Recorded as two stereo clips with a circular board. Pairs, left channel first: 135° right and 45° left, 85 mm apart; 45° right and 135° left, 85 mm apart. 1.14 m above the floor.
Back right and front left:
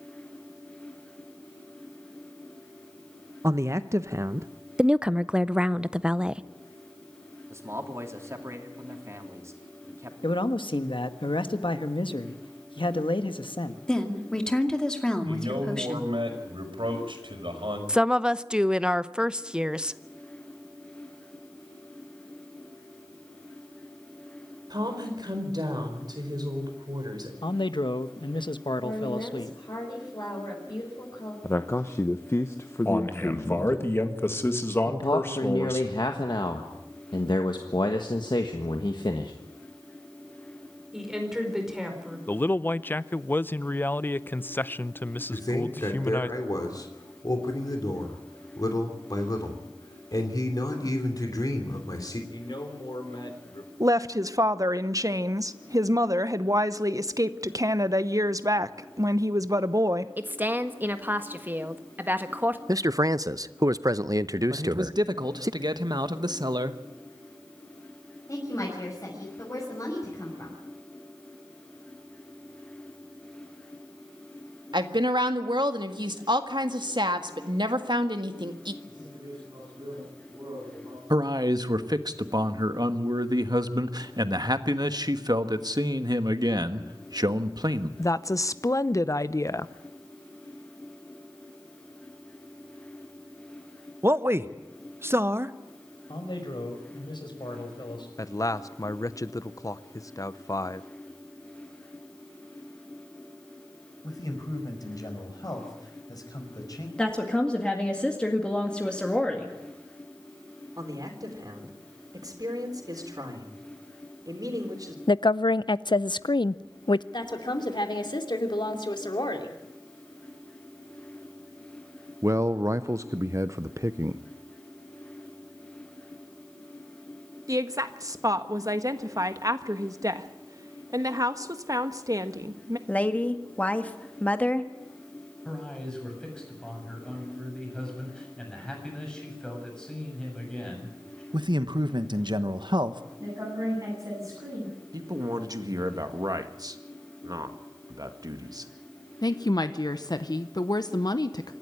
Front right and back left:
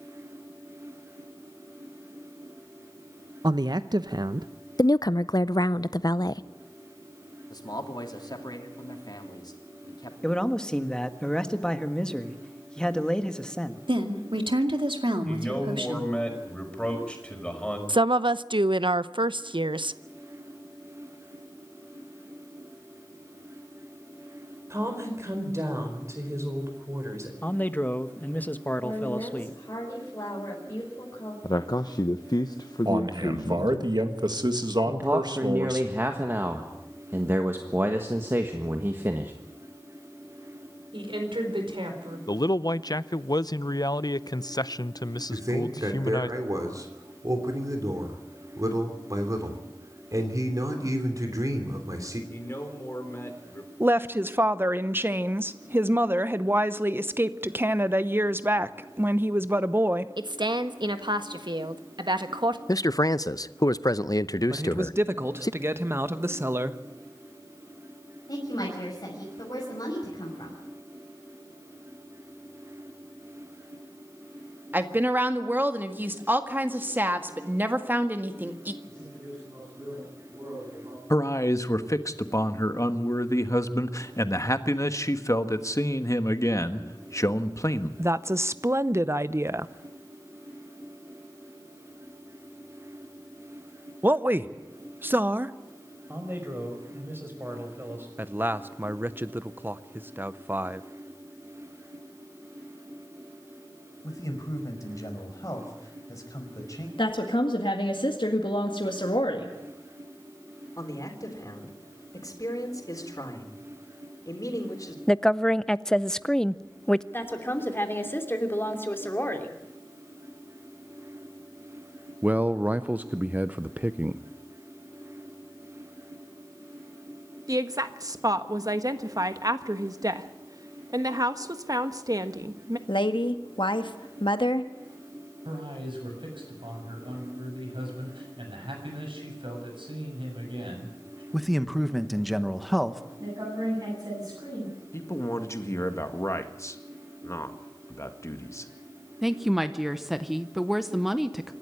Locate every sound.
3.4 s a man speaking: 100° left, 0.6 m
4.8 s a woman speaking: 30° right, 0.6 m
7.5 s a man speaking: 10° right, 3 m
10.2 s a man speaking: 125° right, 1.3 m
13.9 s a woman speaking: 145° left, 2.5 m
15.2 s a man speaking: 35° left, 5 m
17.9 s a woman speaking: 125° left, 0.6 m
24.7 s a woman speaking: 80° left, 4.5 m
27.4 s a man speaking: 115° right, 1.1 m
28.8 s a woman speaking: 100° right, 6 m
31.4 s a man speaking: 80° right, 0.8 m
32.9 s a man speaking: 165° left, 1.8 m
34.9 s a man speaking: 165° right, 1.4 m
40.9 s a woman speaking: 130° left, 4.5 m
42.3 s a man speaking: 70° right, 0.6 m
45.3 s a man speaking: 175° right, 3 m
52.3 s a man speaking: 105° right, 4 m
53.8 s a woman speaking: 80° left, 0.8 m
60.2 s a woman speaking: 110° left, 1.5 m
62.7 s a man speaking: straight ahead, 0.6 m
64.5 s a man speaking: 75° left, 1.1 m
68.3 s a woman speaking: 85° right, 5.5 m
74.7 s a woman speaking: 70° left, 1.7 m
78.9 s a man speaking: 85° left, 9.5 m
81.1 s a man speaking: 5° left, 1.3 m
88.0 s a woman speaking: 175° right, 0.7 m
94.0 s a man speaking: 85° left, 0.7 m
96.1 s a man speaking: 160° right, 5 m
98.2 s a man speaking: 170° right, 0.8 m
104.0 s a man speaking: 95° right, 5 m
107.0 s a woman speaking: 55° right, 2.0 m
110.8 s a man speaking: straight ahead, 3.5 m
115.1 s a woman speaking: 125° right, 0.5 m
117.1 s a woman speaking: 110° right, 2.5 m
122.2 s a man speaking: 75° left, 0.6 m
127.5 s a woman speaking: 90° left, 1.2 m
132.9 s a woman speaking: 65° right, 1.3 m
135.4 s a man speaking: 145° left, 7.5 m
141.3 s a man speaking: 45° left, 1.2 m
143.2 s a woman speaking: 95° left, 10 m
144.9 s a man speaking: 10° left, 1.9 m
149.2 s a woman speaking: 140° right, 0.8 m